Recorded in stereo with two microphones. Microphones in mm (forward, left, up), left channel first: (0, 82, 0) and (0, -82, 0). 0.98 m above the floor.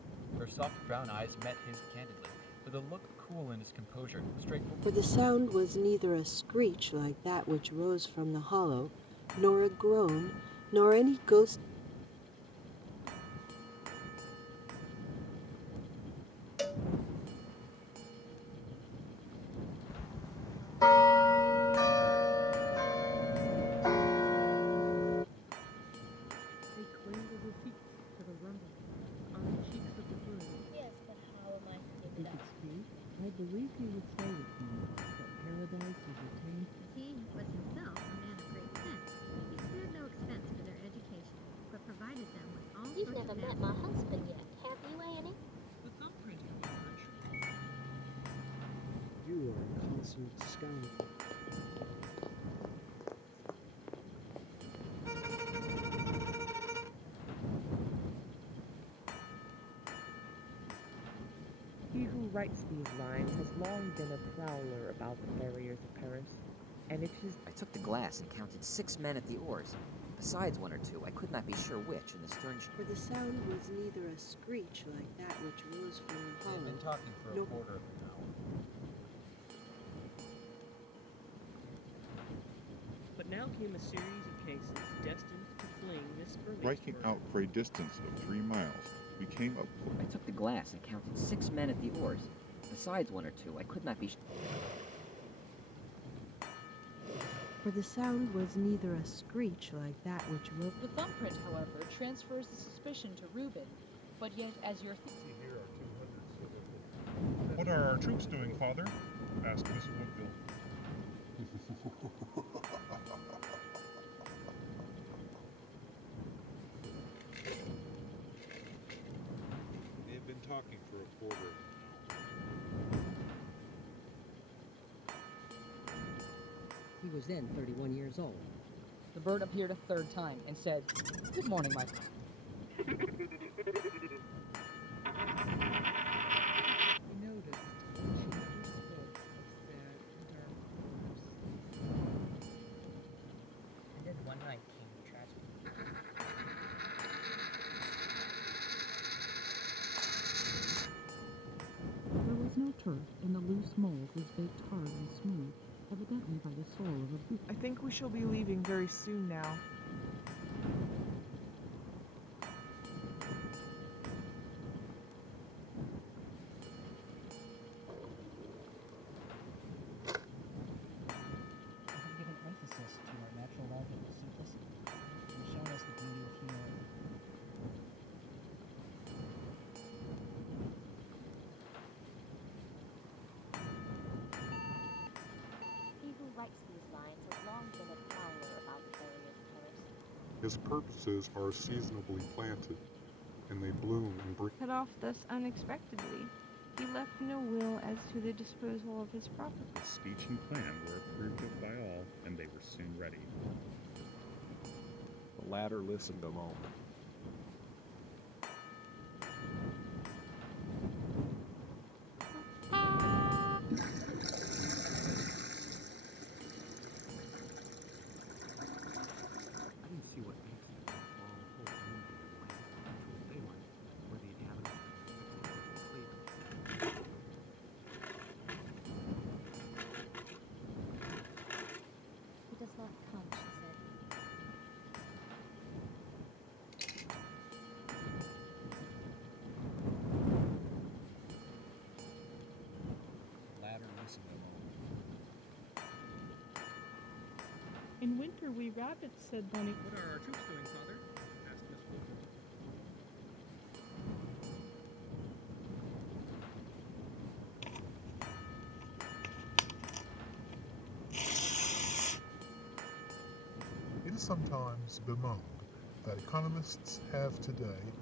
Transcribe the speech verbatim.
Her soft brown eyes met his candidly, with a look cool in its composure, straightforward. For the sound was neither a screech like that which rose from the hollow, nor a groan, nor any ghost. I believe he would say with me that paradise is attained. He was himself a man of great sense. He spared no expense for their education, but provided them with all You've sorts never of met my husband yet, have you, Annie? The thumbprint can be virtual. You are a consummate scoundrel. He who writes these lines has long been a prowler about the barriers of Paris, and if his... I took the glass and counted six men at the oars. Besides one or two, I could not be sure which in the stern... For the sound was neither a screech like that which rose from the hollow... They had been talking for a quarter of an hour. But now came a series of cases destined to fling Miss Burmese... Striking out for a distance of three miles, we came up... I took the glass and counted six men at the oars. Besides one or two, I could not be... For the sound was neither a screech like that which rose... The thumbprint, however, transfers the suspicion to Reuben, but yet as your... See here are two hundred silver. What are our troops doing, Father? Asked Missus Woodville. They had been talking for a quarter of an hour. He was then thirty-one years old. The bird appeared a third time and said, "Good morning, my..." He noticed that she never spoke of sad and dark corners. And then one night came the tragedy. There was no turf, and the loose mold was baked hard and smooth, evidently by the sole of a boot. I think we shall be leaving very soon now. We have given emphasis to our natural love and simplicity, and shown us the beauty of humility. Writes these lines has long been a prowler about the barriers of Paris. His purposes are seasonably planted, and they bloom and bring... Cut off thus unexpectedly, he left no will as to the disposal of his property. His speech and plan were approved of by all, and they were soon ready. The latter listened a moment. See what makes them all hope only be a land of perpetual daylight, where the inhabitants bring their pets in here for sleep. He does not come, she said. The latter listened a moment. In winter we rabbits, said Bunny. What are our troops doing, Father? Asked Miss Woodville. It is sometimes bemoaned that economists have today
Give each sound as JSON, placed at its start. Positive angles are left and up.
{"t": 0.4, "sound": "a man speaking", "side_deg": -10}
{"t": 4.8, "sound": "a woman speaking", "side_deg": -30}
{"t": 16.6, "sound": "a cowbell", "side_deg": 0}
{"t": 19.9, "sound": "a bell", "side_deg": 20}
{"t": 26.7, "sound": "a woman speaking", "side_deg": -10}
{"t": 30.7, "sound": "a woman speaking", "side_deg": -40}
{"t": 32.0, "sound": "a woman speaking", "side_deg": -70}
{"t": 36.8, "sound": "a woman speaking", "side_deg": 5}
{"t": 43.0, "sound": "a woman speaking", "side_deg": -25}
{"t": 45.8, "sound": "a woman speaking", "side_deg": -75}
{"t": 47.2, "sound": "a microwave", "side_deg": -75}
{"t": 49.2, "sound": "a man speaking", "side_deg": 75}
{"t": 51.0, "sound": "running footsteps", "side_deg": 50}
{"t": 55.0, "sound": "a violin", "side_deg": -15}
{"t": 61.9, "sound": "a woman speaking", "side_deg": -10}
{"t": 67.5, "sound": "a man speaking", "side_deg": -15}
{"t": 72.8, "sound": "a woman speaking", "side_deg": -65}
{"t": 76.5, "sound": "a man speaking", "side_deg": 25}
{"t": 83.2, "sound": "a man speaking", "side_deg": 75}
{"t": 86.6, "sound": "a man speaking", "side_deg": -55}
{"t": 90.0, "sound": "a man speaking", "side_deg": 10}
{"t": 94.2, "sound": "a whoosh", "side_deg": -45}
{"t": 97.7, "sound": "a woman speaking", "side_deg": 0}
{"t": 100.8, "sound": "a woman speaking", "side_deg": -30}
{"t": 105.2, "sound": "a man speaking", "side_deg": -75}
{"t": 107.6, "sound": "a man speaking", "side_deg": -70}
{"t": 111.4, "sound": "laughter", "side_deg": -35}
{"t": 117.2, "sound": "cutlery clinking", "side_deg": 65}
{"t": 120.1, "sound": "a man speaking", "side_deg": 60}
{"t": 127.0, "sound": "a man speaking", "side_deg": 60}
{"t": 129.2, "sound": "a man speaking", "side_deg": -30}
{"t": 130.9, "sound": "laughter", "side_deg": -45}
{"t": 135.1, "sound": "a dropped coin", "side_deg": -45}
{"t": 137.1, "sound": "a woman speaking", "side_deg": -60}
{"t": 144.0, "sound": "a man speaking", "side_deg": 75}
{"t": 145.7, "sound": "a dropped coin", "side_deg": -65}
{"t": 152.3, "sound": "a woman speaking", "side_deg": -30}
{"t": 157.5, "sound": "a woman speaking", "side_deg": 10}
{"t": 167.9, "sound": "a drawer", "side_deg": -20}
{"t": 171.9, "sound": "a man speaking", "side_deg": -45}
{"t": 184.5, "sound": "an alarm", "side_deg": -65}
{"t": 186.0, "sound": "a woman speaking", "side_deg": 25}
{"t": 190.4, "sound": "a man speaking", "side_deg": -15}
{"t": 194.6, "sound": "a woman speaking", "side_deg": -10}
{"t": 199.7, "sound": "a man speaking", "side_deg": -60}
{"t": 205.4, "sound": "a man speaking", "side_deg": 15}
{"t": 212.3, "sound": "a trumpet", "side_deg": -30}
{"t": 213.7, "sound": "a toilet flushing", "side_deg": -85}
{"t": 219.8, "sound": "a man speaking", "side_deg": -10}
{"t": 226.4, "sound": "cutlery clinking", "side_deg": 10}
{"t": 232.5, "sound": "a woman speaking", "side_deg": -25}
{"t": 236.7, "sound": "a camera shutter", "side_deg": 60}
{"t": 243.5, "sound": "a man speaking", "side_deg": -65}
{"t": 248.0, "sound": "a woman speaking", "side_deg": 45}
{"t": 249.8, "sound": "a man speaking", "side_deg": -80}
{"t": 257.6, "sound": "tearing paper", "side_deg": 45}
{"t": 264.1, "sound": "a man speaking", "side_deg": 20}